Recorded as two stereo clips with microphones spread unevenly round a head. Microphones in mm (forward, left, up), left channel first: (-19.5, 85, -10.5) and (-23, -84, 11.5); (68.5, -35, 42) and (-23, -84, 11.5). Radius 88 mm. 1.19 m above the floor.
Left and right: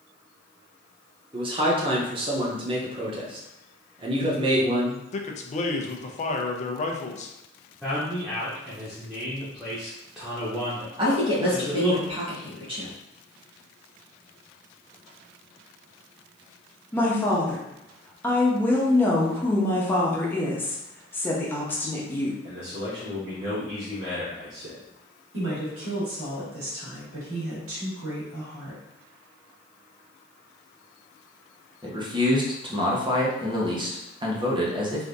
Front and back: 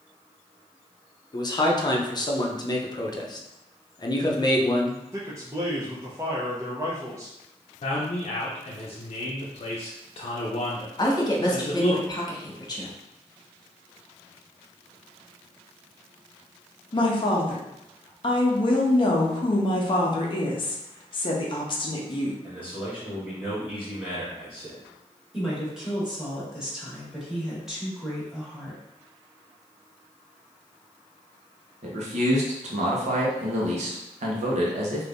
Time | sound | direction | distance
1.3 | a man speaking | 25° right | 0.7 m
5.1 | a man speaking | 140° left | 0.5 m
7.8 | a man speaking | 5° right | 0.6 m
11.0 | a woman speaking | 25° right | 1.1 m
16.9 | a woman speaking | 35° left | 0.6 m
22.4 | a man speaking | 85° right | 1.6 m
25.3 | a woman speaking | 70° right | 1.7 m
31.8 | a man speaking | 155° right | 0.9 m